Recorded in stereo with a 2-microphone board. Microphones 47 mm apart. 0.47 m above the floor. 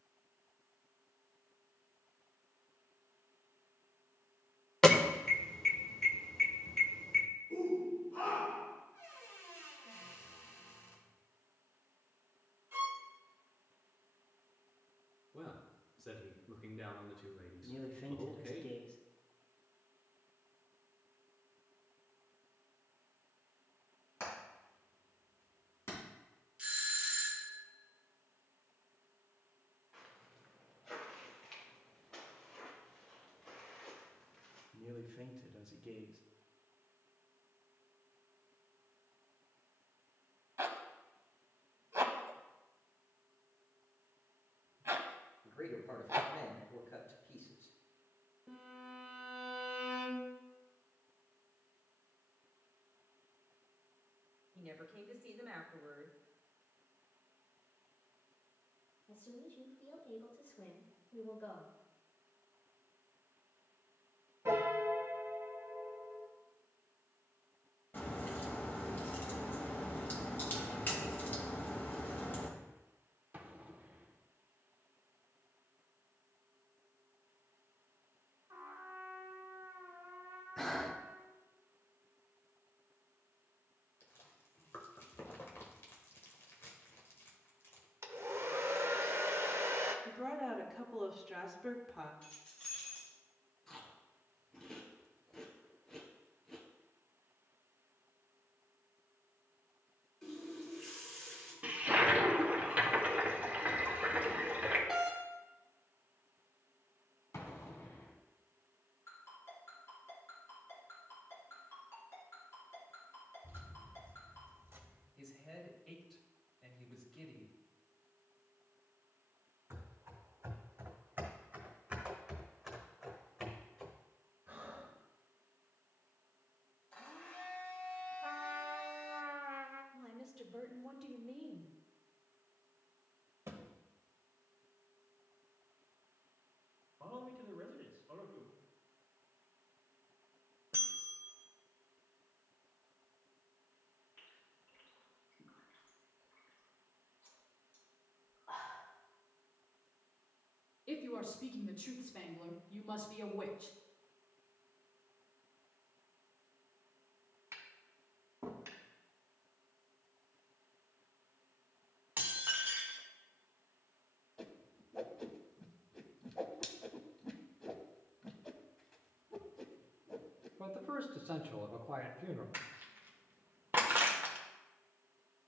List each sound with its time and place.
4.8 s an alarm: 10° left (ahead or behind), 0.8 m
7.5 s a shout: 35° left (ahead or behind), 1.8 m
8.9 s a squeak: 70° left (ahead or behind), 1.5 m
12.7 s a violin: 45° right (ahead or behind), 1.0 m
15.3 s a man speaking: 5° left (ahead or behind), 1.0 m
17.6 s a man speaking: 25° left (ahead or behind), 1.1 m
24.2 s hammering: 60° left (ahead or behind), 3 m
26.6 s a doorbell: 20° right (ahead or behind), 1.5 m
29.9 s footsteps: 5° left (ahead or behind), 3 m; by 34.6 s 25° left (ahead or behind), 5 m
34.7 s a man speaking: 15° right (ahead or behind), 0.8 m
40.6 s a zipper: 65° right (ahead or behind), 0.6 m
45.4 s a man speaking: 55° left (ahead or behind), 2.5 m
48.5 s a violin: centre (ahead or behind), 1.5 m
54.5 s a woman speaking: 25° right (ahead or behind), 1.5 m
59.1 s a woman speaking: 45° left (ahead or behind), 1.4 m
64.5 s a piano: 65° right (ahead or behind), 1.0 m
67.9 s a crack: 45° left (ahead or behind), 1.6 m
73.3 s an explosion: 35° right (ahead or behind), 0.8 m
78.5 s a trumpet: 80° right, 2.0 m
80.6 s breathing: 5° left (ahead or behind), 0.5 m
84.0 s chewing: 55° left (ahead or behind), 1.2 m
88.0 s a hair dryer: 60° right (ahead or behind), 0.6 m
90.0 s a woman speaking: centre (ahead or behind), 1.0 m
92.2 s keys jangling: 25° left (ahead or behind), 2.5 m
93.7 s chewing: 10° left (ahead or behind), 1.3 m
100.2 s a running tap: 20° left (ahead or behind), 3 m
101.6 s a toilet flushing: 30° right (ahead or behind), 1.3 m
104.9 s a doorbell: 10° right (ahead or behind), 1.4 m
107.3 s an explosion: 90° left, 1.3 m
109.1 s a ringtone: 65° left (ahead or behind), 3.5 m
113.4 s keys jangling: 55° right (ahead or behind), 1.2 m
115.2 s a man speaking: 5° left (ahead or behind), 2.5 m
119.7 s running footsteps: 75° right (ahead or behind), 1.8 m; by 123.9 s 10° left (ahead or behind), 2.0 m
124.5 s breathing: 40° right (ahead or behind), 0.9 m
126.9 s a blender: 25° left (ahead or behind), 1.2 m
128.2 s a trumpet: 55° right (ahead or behind), 0.6 m
129.9 s a woman speaking: 10° right (ahead or behind), 1.3 m
133.5 s a thud: 70° right (ahead or behind), 1.0 m
137.0 s a man speaking: 40° right (ahead or behind), 1.7 m
140.7 s a bell: 70° right (ahead or behind), 0.8 m
144.2 s a gasp: 50° left (ahead or behind), 3 m
150.9 s a woman speaking: 30° left (ahead or behind), 1.3 m
157.5 s tapping: 75° right (ahead or behind), 1.2 m
162.2 s dishes clattering: 40° right (ahead or behind), 0.8 m
164.4 s a whoosh: 10° left (ahead or behind), 0.6 m
170.6 s a man speaking: 35° right (ahead or behind), 0.8 m
172.5 s crushing: 45° right (ahead or behind), 1.0 m